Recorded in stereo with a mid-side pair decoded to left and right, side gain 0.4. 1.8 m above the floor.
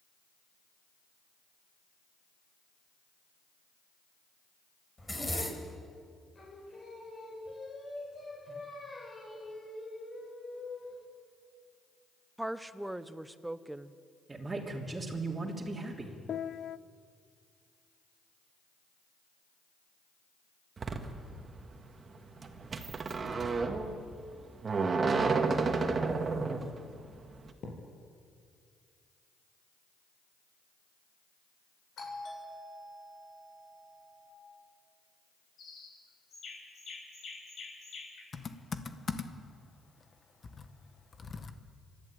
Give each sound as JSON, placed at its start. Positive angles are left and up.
{"t": 5.0, "sound": "a zipper", "azimuth_deg": 15, "distance_m": 4.5}
{"t": 6.3, "sound": "singing", "azimuth_deg": 40, "distance_m": 7.5}
{"t": 12.4, "sound": "a woman speaking", "azimuth_deg": -15, "distance_m": 1.1}
{"t": 14.3, "sound": "a man speaking", "azimuth_deg": -25, "distance_m": 3.5}
{"t": 16.3, "sound": "a piano", "azimuth_deg": 60, "distance_m": 0.6}
{"t": 20.8, "sound": "a door slam", "azimuth_deg": -45, "distance_m": 2.0}
{"t": 27.6, "sound": "a thud", "azimuth_deg": 65, "distance_m": 6.0}
{"t": 32.0, "sound": "a doorbell", "azimuth_deg": 65, "distance_m": 8.0}
{"t": 35.6, "sound": "a bird", "azimuth_deg": 60, "distance_m": 9.0}
{"t": 38.3, "sound": "typing on a keyboard", "azimuth_deg": 40, "distance_m": 1.6}